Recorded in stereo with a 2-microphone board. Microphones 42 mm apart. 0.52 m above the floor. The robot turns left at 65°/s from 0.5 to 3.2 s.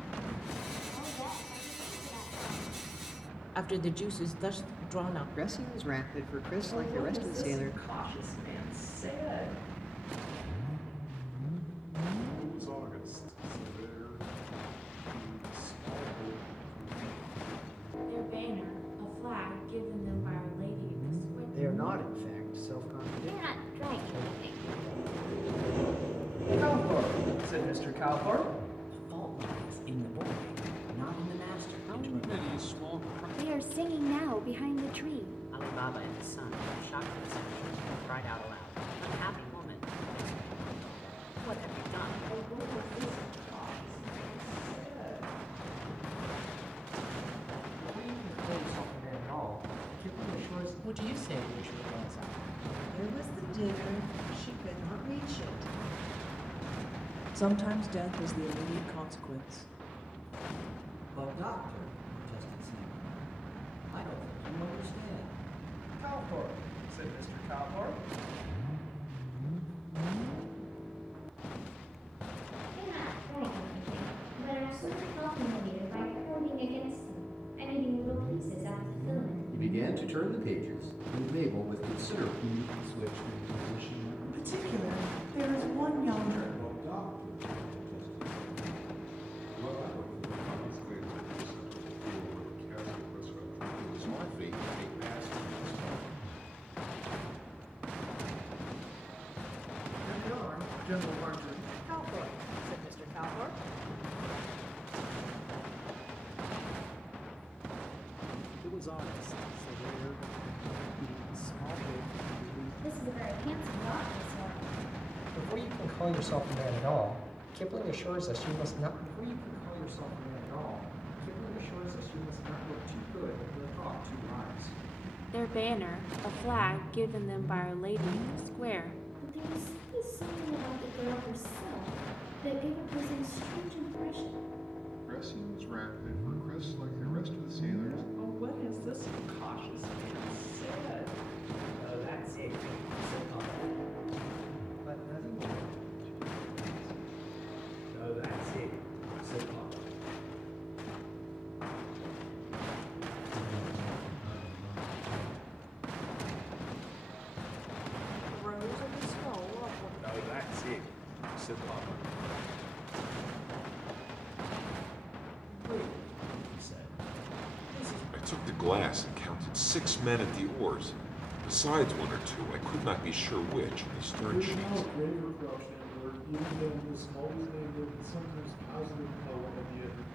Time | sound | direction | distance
0.9 | a woman speaking | 110° left | 5 m
3.5 | a woman speaking | 15° left (ahead or behind) | 1.1 m
5.4 | a man speaking | 10° left (ahead or behind) | 0.8 m
6.7 | a woman speaking | 65° right (ahead or behind) | 6 m
12.4 | a man speaking | 40° right (ahead or behind) | 3 m
18.1 | a woman speaking | 70° right (ahead or behind) | 6 m
21.5 | a man speaking | 35° right (ahead or behind) | 1.7 m
23.3 | a woman speaking | 40° right (ahead or behind) | 2 m
24.6 | sawing | 85° right | 7 m
26.6 | a woman speaking | 55° right (ahead or behind) | 4 m
28.9 | a woman speaking | 50° right (ahead or behind) | 3 m
31.9 | a man speaking | 15° right (ahead or behind) | 0.9 m
33.4 | a woman speaking | 45° right (ahead or behind) | 0.8 m
35.5 | a man speaking | 60° left (ahead or behind) | 1.6 m
42.3 | a woman speaking | 75° right (ahead or behind) | 5.5 m
47.8 | a man speaking | 40° right (ahead or behind) | 5 m
50.8 | a woman speaking | 15° right (ahead or behind) | 2.5 m
52.9 | a woman speaking | 25° right (ahead or behind) | 5 m
57.4 | a woman speaking | centre (ahead or behind) | 0.8 m
61.1 | a man speaking | 70° right (ahead or behind) | 5.5 m
66.0 | a woman speaking | 75° right (ahead or behind) | 2.5 m
72.8 | a woman speaking | 85° right | 7.5 m
79.5 | a man speaking | 75° right (ahead or behind) | 5 m
82.4 | a man speaking | 55° right (ahead or behind) | 3 m
84.2 | a woman speaking | 55° right (ahead or behind) | 4.5 m
86.6 | a man speaking | 65° right (ahead or behind) | 6.5 m
89.5 | a man speaking | 40° right (ahead or behind) | 4 m
93.8 | a man speaking | 35° right (ahead or behind) | 2.5 m
100.0 | a man speaking | 45° right (ahead or behind) | 6 m
101.8 | a woman speaking | 40° right (ahead or behind) | 1.9 m
108.6 | a man speaking | 20° left (ahead or behind) | 0.8 m
112.8 | a woman speaking | 40° right (ahead or behind) | 4 m
115.3 | a man speaking | 5° left (ahead or behind) | 2.5 m
119.0 | a man speaking | 55° right (ahead or behind) | 5 m
125.3 | a woman speaking | 40° left (ahead or behind) | 0.8 m
129.2 | a woman speaking | 75° right (ahead or behind) | 8.5 m
135.1 | a man speaking | 20° right (ahead or behind) | 3.5 m
138.2 | a woman speaking | 40° right (ahead or behind) | 4.5 m
141.8 | a man speaking | 60° right (ahead or behind) | 9 m
144.8 | a man speaking | 15° right (ahead or behind) | 3 m
147.9 | a man speaking | 80° right | 8.5 m
153.3 | a man speaking | 55° right (ahead or behind) | 9.5 m
158.3 | a woman speaking | 25° left (ahead or behind) | 1.4 m
160.0 | a man speaking | 10° left (ahead or behind) | 1.3 m
165.5 | a man speaking | 65° right (ahead or behind) | 2.5 m
168.1 | a man speaking | 25° right (ahead or behind) | 1.1 m
174.2 | a man speaking | 50° right (ahead or behind) | 8.5 m